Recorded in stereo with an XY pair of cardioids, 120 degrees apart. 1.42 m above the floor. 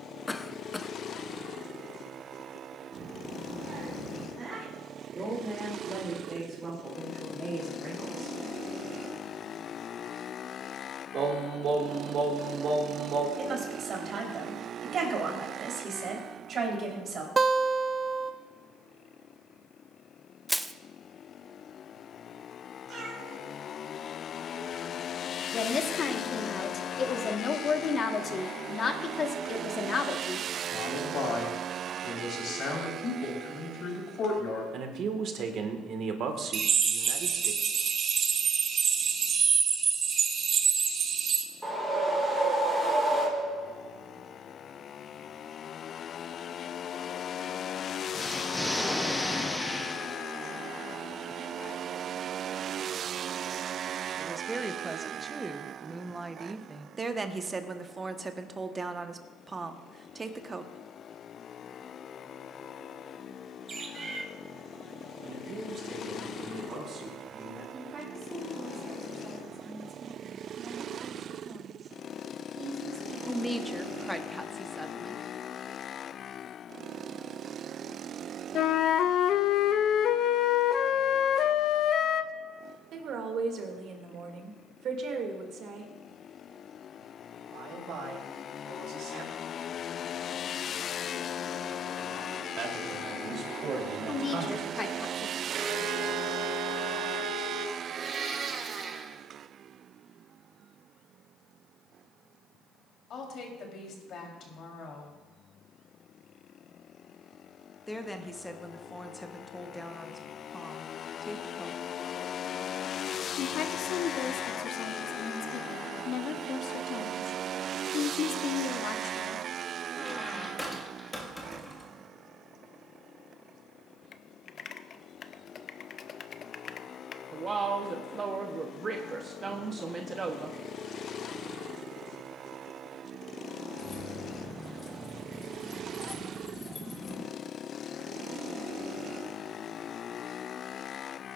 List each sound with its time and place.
0.3 s a cough: 20° left, 0.7 m
2.9 s a child speaking: 45° right, 3.5 m
4.4 s a woman speaking: 25° right, 3 m
11.1 s singing: 55° right, 3 m
13.4 s a woman speaking: 45° right, 4 m
17.4 s a guitar: 30° right, 1.2 m
20.5 s crushing: 5° right, 0.5 m
22.9 s a cat meowing: 40° right, 6 m
25.5 s a woman speaking: 40° left, 1.5 m
30.7 s a man speaking: 55° left, 4.5 m
34.7 s a man speaking: 55° right, 1.7 m
36.5 s a drill: 50° right, 1.1 m
41.6 s a whoosh: 5° right, 3.5 m
48.1 s an explosion: straight ahead, 0.8 m
54.2 s a woman speaking: 15° right, 0.9 m
57.0 s a woman speaking: 25° right, 1.2 m
63.7 s a bird: 40° right, 1.5 m
65.2 s a man speaking: 40° right, 5.5 m
67.7 s a woman speaking: 30° right, 6 m
73.3 s a woman speaking: 5° left, 1.1 m
78.5 s a flute: 60° left, 0.5 m
82.9 s a woman speaking: 60° right, 2.5 m
87.5 s a man speaking: 65° right, 6.5 m
92.6 s a man speaking: 55° right, 3.5 m
94.1 s a woman speaking: 30° left, 2 m
95.5 s a violin: 60° right, 1.3 m
97.8 s a blender: 40° right, 1.4 m
103.1 s a woman speaking: 55° left, 3.5 m
107.9 s a woman speaking: 10° left, 1.1 m
113.4 s a woman speaking: 65° left, 1.0 m
120.0 s a squeak: 10° left, 1.9 m
124.1 s typing on a keyboard: 45° left, 0.7 m
127.3 s a woman speaking: 30° right, 0.9 m
133.8 s keys jangling: 35° left, 1.6 m